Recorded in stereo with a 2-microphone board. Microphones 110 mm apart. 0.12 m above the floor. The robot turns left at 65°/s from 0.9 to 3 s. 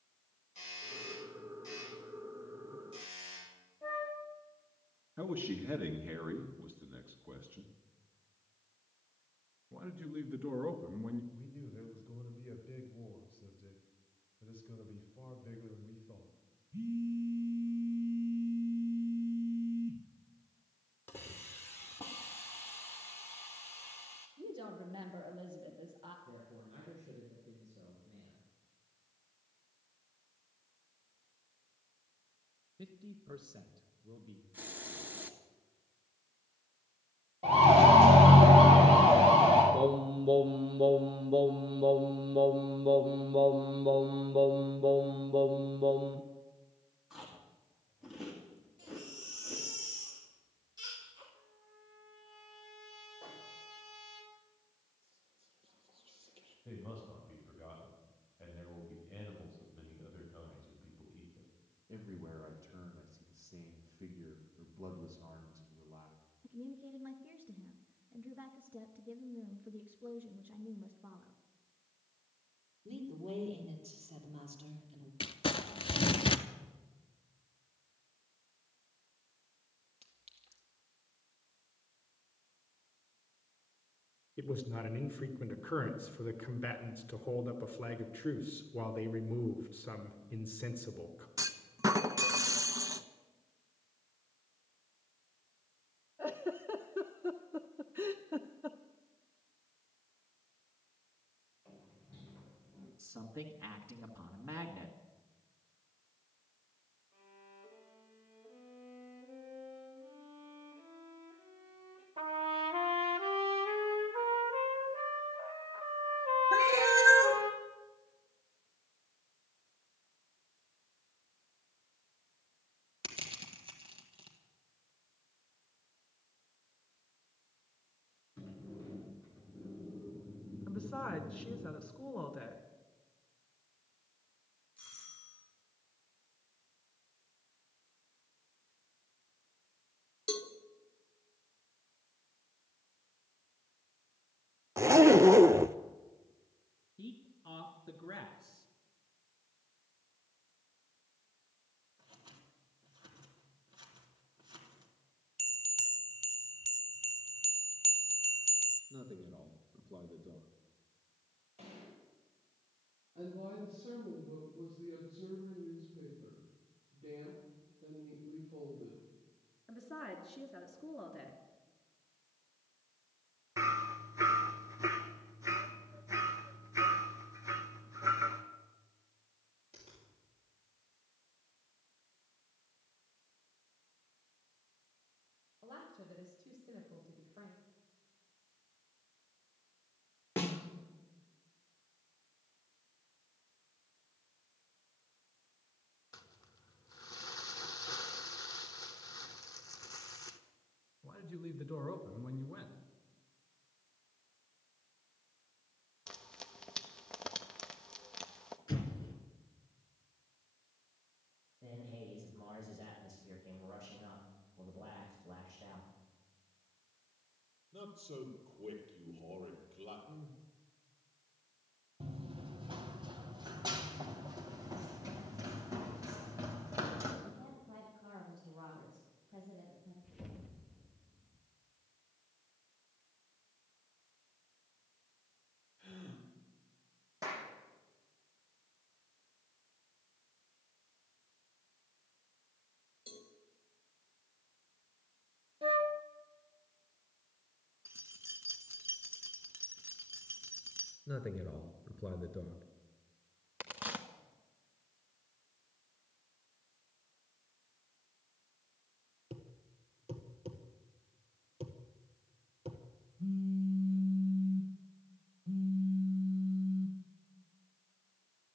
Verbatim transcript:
How was she heading, Harry? Was the next question. Why did you leave the door open when you... We knew there was going to be a big war, says Dick, but it's going to be far bigger than we thought. You don't remember Elizabeth as I. Therefore, neither should it have been so with man. fifty percent will be. Boom, boom, boom, boom, boom, boom, boom, boom, boom, boom, boom, boom, boom. They must not be forgotten, and there will be animals of many other kinds when people eat them. Everywhere I turn, I see the same figure, her bloodless arms in your lap. I communicated my fears to him, and drew back a step to give him room for the explosion which I knew must follow. Lead the way in it, said the master, and It was not an infrequent occurrence for the combatants to hold up a flag of truce while they removed some insensible. Something acting upon a magnet. And besides, she is out of school all day. Keep off the grass. Nothing at all, replied the dog. And why the sermon book was the Observer newspaper, damp and neatly folded. And besides, she is out of school all day. A laughter that is too cynical to be frank. Why did you leave the door open when you went? Thin haze of Mars's atmosphere came rushing up, while the black flashed out. Not so quick, you horrid glutton. We have a private car of Mister Roberts, president of Penn. Nothing at all, replied the dog.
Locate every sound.
0.6 s a doorbell: 75° left (ahead or behind), 9 m; by 3.5 s 55° right (ahead or behind), 9 m
3.8 s a flute: 5° right (ahead or behind), 6 m
5.2 s a man speaking: 15° right (ahead or behind), 1.3 m
9.7 s a man speaking: 15° right (ahead or behind), 1.6 m
11.3 s a man speaking: 15° left (ahead or behind), 3.5 m
16.7 s a phone buzzing: 25° right (ahead or behind), 1.4 m
21.1 s a hiss: 20° left (ahead or behind), 2 m
24.4 s a woman speaking: 45° right (ahead or behind), 3 m
26.2 s a man speaking: 75° right (ahead or behind), 6.5 m
32.8 s a man speaking: 40° right (ahead or behind), 1.7 m
34.5 s a hiss: 15° right (ahead or behind), 1.2 m
37.4 s a siren: 60° right (ahead or behind), 6 m; by 39.6 s 50° right (ahead or behind), 5.5 m
39.7 s singing: 45° right (ahead or behind), 1.0 m
47.1 s chewing: 5° right (ahead or behind), 3.5 m
48.8 s a baby crying: 35° right (ahead or behind), 5 m
51.4 s a trumpet: centre (ahead or behind), 5 m
53.2 s a microwave: 20° right (ahead or behind), 5 m
55.0 s whispering: 55° right (ahead or behind), 3 m
56.6 s a man speaking: 15° left (ahead or behind), 5 m
61.9 s a man speaking: 30° right (ahead or behind), 3.5 m
66.4 s a woman speaking: 15° right (ahead or behind), 1.5 m
72.8 s a woman speaking: 65° right (ahead or behind), 3.5 m
75.2 s crumpling: 50° left (ahead or behind), 0.6 m
80.0 s a clink: 70° right (ahead or behind), 2.0 m
84.4 s a man speaking: 15° left (ahead or behind), 1.9 m
91.4 s a clunk: 30° right (ahead or behind), 0.7 m
96.2 s a giggle: 20° right (ahead or behind), 1.2 m
101.7 s footsteps: 10° left (ahead or behind), 9.5 m; by 102.9 s 15° left (ahead or behind), 10.5 m
103.0 s a man speaking: 20° right (ahead or behind), 1.7 m
107.1 s a violin: 15° right (ahead or behind), 3.5 m
112.2 s a trumpet: 60° right (ahead or behind), 1.7 m
116.5 s a cat meowing: 25° right (ahead or behind), 1.3 m
123.0 s crushing: 50° right (ahead or behind), 1.7 m
128.4 s a sliding door: 20° left (ahead or behind), 8 m
130.7 s a woman speaking: 10° left (ahead or behind), 1.5 m
134.8 s a doorbell: 10° left (ahead or behind), 6 m
140.3 s a cowbell: 5° left (ahead or behind), 1.2 m
144.8 s a zipper: 25° right (ahead or behind), 0.5 m
147.0 s a man speaking: 35° left (ahead or behind), 2.5 m
152.0 s scissors: 40° right (ahead or behind), 2 m
155.4 s a bell: 5° left (ahead or behind), 1.7 m
158.9 s a man speaking: 45° right (ahead or behind), 1.9 m
161.6 s a gunshot: 70° right (ahead or behind), 8.5 m
163.2 s a woman speaking: 55° right (ahead or behind), 9 m
169.7 s a woman speaking: centre (ahead or behind), 2.5 m
173.6 s hammering: 30° right (ahead or behind), 1.1 m
179.7 s a finger snap: 60° right (ahead or behind), 8 m
185.6 s a woman speaking: 40° right (ahead or behind), 5.5 m
190.4 s a snare drum: 20° left (ahead or behind), 1.8 m
196.1 s crumpling: 30° left (ahead or behind), 1.0 m
201.0 s a man speaking: 20° left (ahead or behind), 1.8 m
206.1 s frying: 5° left (ahead or behind), 0.9 m
208.7 s an explosion: 30° left (ahead or behind), 2.5 m
211.6 s a man speaking: 35° right (ahead or behind), 8.5 m
217.7 s a man speaking: 70° right (ahead or behind), 3 m
222.0 s running footsteps: 55° right (ahead or behind), 1.2 m; by 227.1 s 25° right (ahead or behind), 4 m
227.2 s a woman speaking: 40° right (ahead or behind), 8.5 m
230.0 s a whoosh: 5° right (ahead or behind), 1.7 m
235.8 s a gasp: 15° left (ahead or behind), 3 m
237.2 s a clap: 30° right (ahead or behind), 4.5 m
243.1 s a cowbell: 55° right (ahead or behind), 2.5 m
245.6 s a flute: 50° right (ahead or behind), 0.8 m
247.8 s keys jangling: 20° right (ahead or behind), 1.1 m
251.1 s a man speaking: 10° left (ahead or behind), 2.0 m
253.6 s a crack: 15° right (ahead or behind), 0.9 m
259.3 s a thud: 60° right (ahead or behind), 1.5 m
263.2 s a phone buzzing: 55° right (ahead or behind), 3.5 m